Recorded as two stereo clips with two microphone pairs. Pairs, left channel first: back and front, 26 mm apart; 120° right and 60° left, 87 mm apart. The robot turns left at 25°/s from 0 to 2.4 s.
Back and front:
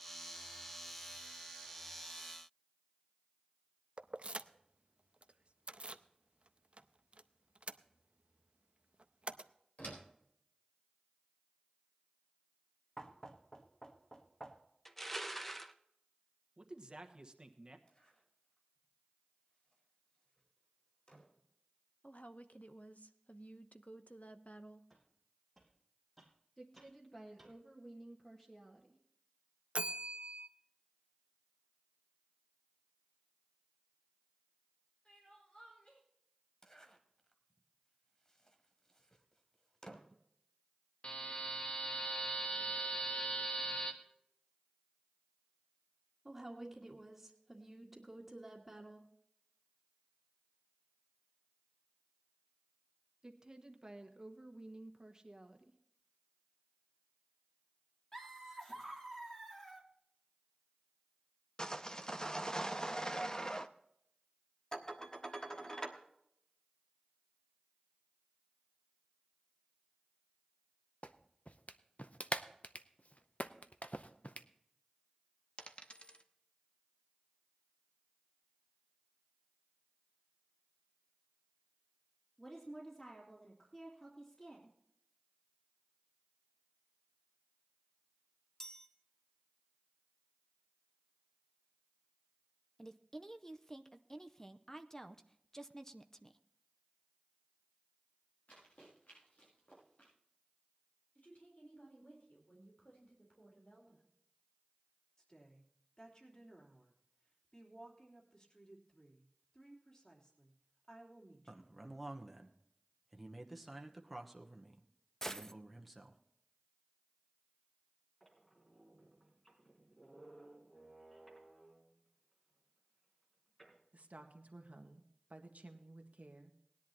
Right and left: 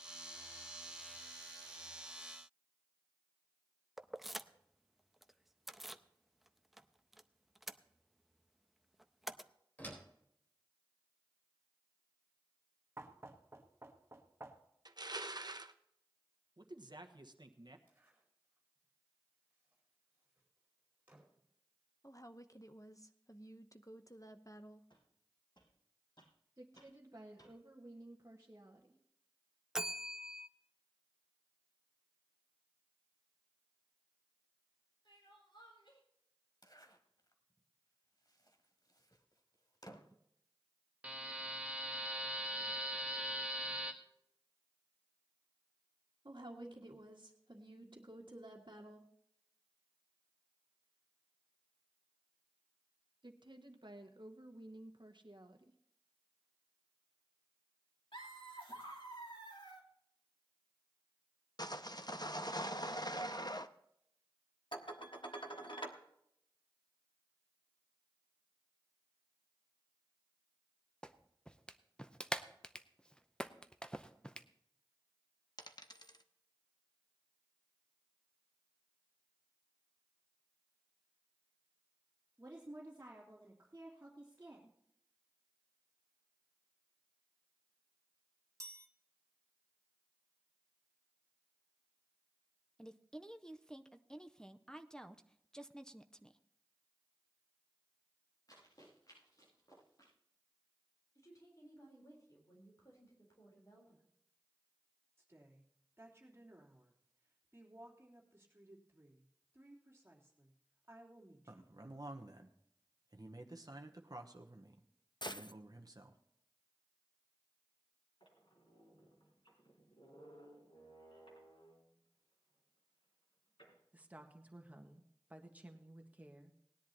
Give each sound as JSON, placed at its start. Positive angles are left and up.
{"t": 4.0, "sound": "keys jangling", "azimuth_deg": -30, "distance_m": 0.5}
{"t": 9.8, "sound": "a door slam", "azimuth_deg": 170, "distance_m": 4.0}
{"t": 13.0, "sound": "knocking", "azimuth_deg": 120, "distance_m": 1.2}
{"t": 14.8, "sound": "crushing", "azimuth_deg": 100, "distance_m": 0.6}
{"t": 16.6, "sound": "a man speaking", "azimuth_deg": 50, "distance_m": 1.2}
{"t": 17.9, "sound": "a zipper", "azimuth_deg": 135, "distance_m": 4.5}
{"t": 22.0, "sound": "a woman speaking", "azimuth_deg": -165, "distance_m": 0.8}
{"t": 24.9, "sound": "footsteps", "azimuth_deg": -105, "distance_m": 3.5}
{"t": 26.6, "sound": "a woman speaking", "azimuth_deg": 115, "distance_m": 1.5}
{"t": 29.8, "sound": "a bell", "azimuth_deg": -20, "distance_m": 0.6}
{"t": 35.0, "sound": "crying", "azimuth_deg": -135, "distance_m": 5.5}
{"t": 36.6, "sound": "a zipper", "azimuth_deg": -120, "distance_m": 1.4}
{"t": 41.0, "sound": "a buzzer", "azimuth_deg": 135, "distance_m": 1.3}
{"t": 46.2, "sound": "a woman speaking", "azimuth_deg": 90, "distance_m": 1.8}
{"t": 53.2, "sound": "a woman speaking", "azimuth_deg": 60, "distance_m": 1.2}
{"t": 58.1, "sound": "laughter", "azimuth_deg": -110, "distance_m": 3.0}
{"t": 61.6, "sound": "sawing", "azimuth_deg": -120, "distance_m": 0.6}
{"t": 64.7, "sound": "dishes clattering", "azimuth_deg": -115, "distance_m": 1.2}
{"t": 71.0, "sound": "a clap", "azimuth_deg": 165, "distance_m": 0.6}
{"t": 75.6, "sound": "a dropped coin", "azimuth_deg": -145, "distance_m": 0.8}
{"t": 82.4, "sound": "a woman speaking", "azimuth_deg": 125, "distance_m": 3.0}
{"t": 88.6, "sound": "a chime", "azimuth_deg": 110, "distance_m": 1.6}
{"t": 92.8, "sound": "a woman speaking", "azimuth_deg": 180, "distance_m": 0.6}
{"t": 98.5, "sound": "running footsteps", "azimuth_deg": -165, "distance_m": 7.0}
{"t": 101.2, "sound": "a woman speaking", "azimuth_deg": -165, "distance_m": 3.5}
{"t": 105.2, "sound": "a woman speaking", "azimuth_deg": 120, "distance_m": 3.0}
{"t": 111.5, "sound": "a man speaking", "azimuth_deg": 90, "distance_m": 1.0}
{"t": 115.2, "sound": "a gunshot", "azimuth_deg": -110, "distance_m": 0.5}
{"t": 118.2, "sound": "a squeak", "azimuth_deg": -110, "distance_m": 4.0}
{"t": 123.9, "sound": "a woman speaking", "azimuth_deg": -10, "distance_m": 1.6}